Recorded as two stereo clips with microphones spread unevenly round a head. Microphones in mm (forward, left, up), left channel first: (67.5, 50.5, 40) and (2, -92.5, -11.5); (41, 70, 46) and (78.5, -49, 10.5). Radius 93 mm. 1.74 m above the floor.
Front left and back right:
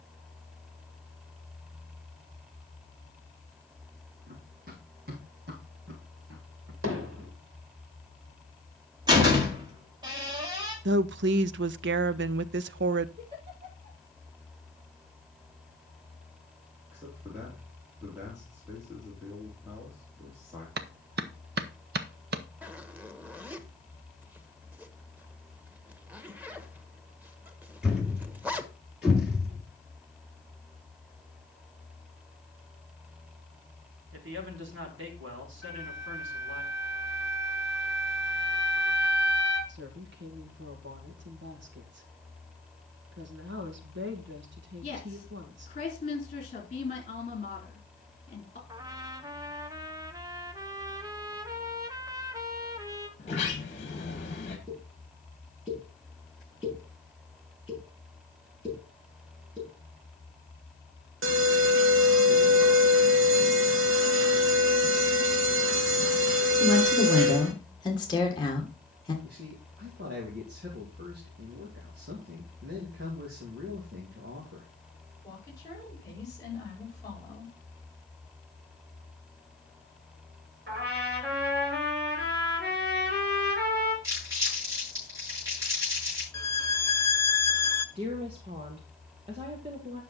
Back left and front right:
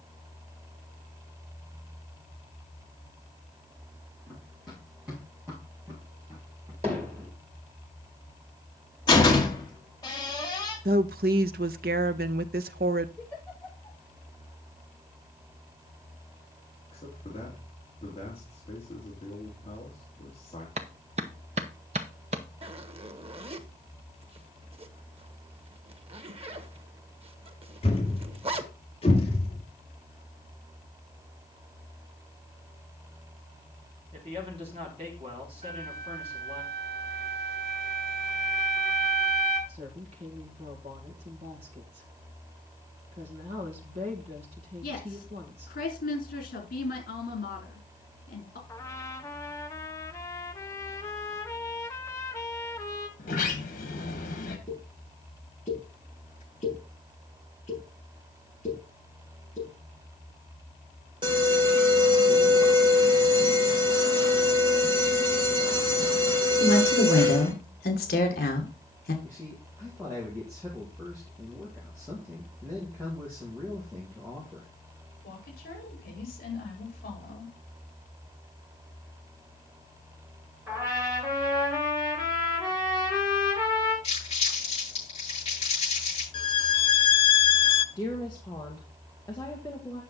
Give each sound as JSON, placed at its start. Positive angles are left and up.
{"t": 4.3, "sound": "running footsteps", "azimuth_deg": -175, "distance_m": 4.5}
{"t": 6.8, "sound": "hammering", "azimuth_deg": -140, "distance_m": 2.5}
{"t": 9.1, "sound": "a door slam", "azimuth_deg": 170, "distance_m": 2.0}
{"t": 10.8, "sound": "a woman speaking", "azimuth_deg": -105, "distance_m": 0.5}
{"t": 13.2, "sound": "a giggle", "azimuth_deg": -175, "distance_m": 5.0}
{"t": 16.9, "sound": "a man speaking", "azimuth_deg": 165, "distance_m": 3.0}
{"t": 20.8, "sound": "a clap", "azimuth_deg": -125, "distance_m": 0.8}
{"t": 22.6, "sound": "a zipper", "azimuth_deg": -25, "distance_m": 1.3}
{"t": 27.8, "sound": "a thud", "azimuth_deg": 150, "distance_m": 2.0}
{"t": 34.1, "sound": "a man speaking", "azimuth_deg": -135, "distance_m": 3.5}
{"t": 35.6, "sound": "a flute", "azimuth_deg": -140, "distance_m": 4.5}
{"t": 39.7, "sound": "a woman speaking", "azimuth_deg": -125, "distance_m": 2.5}
{"t": 44.8, "sound": "a woman speaking", "azimuth_deg": 120, "distance_m": 3.5}
{"t": 48.7, "sound": "a trumpet", "azimuth_deg": 160, "distance_m": 0.7}
{"t": 53.2, "sound": "a sliding door", "azimuth_deg": 115, "distance_m": 2.0}
{"t": 54.7, "sound": "a pop", "azimuth_deg": 160, "distance_m": 8.0}
{"t": 61.2, "sound": "an alarm", "azimuth_deg": -145, "distance_m": 1.6}
{"t": 66.6, "sound": "a woman speaking", "azimuth_deg": 135, "distance_m": 2.0}
{"t": 69.2, "sound": "a man speaking", "azimuth_deg": -155, "distance_m": 2.5}
{"t": 75.2, "sound": "a woman speaking", "azimuth_deg": 135, "distance_m": 5.5}
{"t": 80.7, "sound": "a trumpet", "azimuth_deg": -160, "distance_m": 5.5}
{"t": 84.0, "sound": "crumpling", "azimuth_deg": 165, "distance_m": 7.5}
{"t": 86.3, "sound": "a violin", "azimuth_deg": 120, "distance_m": 0.6}
{"t": 88.0, "sound": "a woman speaking", "azimuth_deg": 180, "distance_m": 1.6}